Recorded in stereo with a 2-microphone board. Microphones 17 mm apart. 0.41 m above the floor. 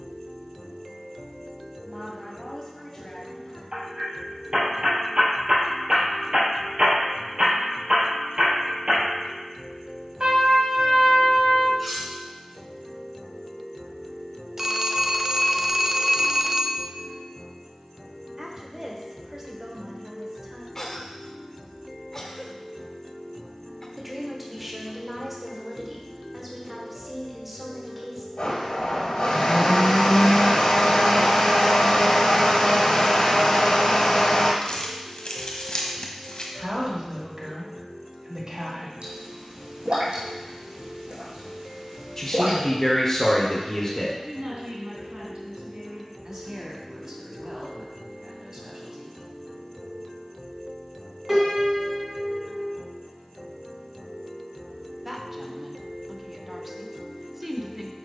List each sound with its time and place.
1.9 s a woman speaking: 15° right (ahead or behind), 2 m; by 3.6 s 45° left (ahead or behind), 2 m
3.7 s hammering: 55° right (ahead or behind), 3.5 m
10.2 s a trumpet: 55° right (ahead or behind), 1.5 m
11.8 s cutlery clinking: 5° right (ahead or behind), 2.5 m
14.6 s a phone ringing: 20° right (ahead or behind), 0.6 m
18.4 s a woman speaking: 25° right (ahead or behind), 1.1 m
20.8 s a cough: 20° left (ahead or behind), 0.8 m
24.0 s a woman speaking: 10° right (ahead or behind), 1.2 m
28.4 s a blender: 65° left (ahead or behind), 1.8 m
34.6 s crumpling: 55° left (ahead or behind), 1.3 m
36.5 s a woman speaking: 45° right (ahead or behind), 2.0 m
39.0 s a pop: 85° right, 3 m
42.2 s a man speaking: 20° left (ahead or behind), 1.3 m
44.2 s a woman speaking: 60° right (ahead or behind), 3 m
46.2 s a man speaking: 35° right (ahead or behind), 2.5 m
51.3 s a piano: 15° right (ahead or behind), 3 m
55.0 s a woman speaking: 15° right (ahead or behind), 0.8 m